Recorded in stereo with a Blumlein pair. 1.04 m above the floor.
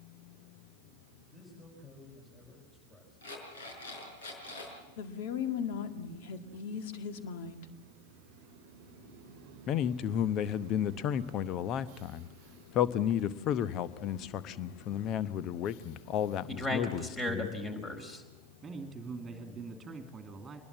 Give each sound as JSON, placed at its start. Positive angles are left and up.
{"t": 1.3, "sound": "a man speaking", "azimuth_deg": 20, "distance_m": 5.5}
{"t": 3.2, "sound": "an alarm clock", "azimuth_deg": 65, "distance_m": 5.5}
{"t": 5.0, "sound": "a woman speaking", "azimuth_deg": 50, "distance_m": 2.0}
{"t": 9.7, "sound": "a man speaking", "azimuth_deg": 35, "distance_m": 0.9}
{"t": 16.5, "sound": "a man speaking", "azimuth_deg": 20, "distance_m": 4.5}
{"t": 18.6, "sound": "a man speaking", "azimuth_deg": -15, "distance_m": 2.5}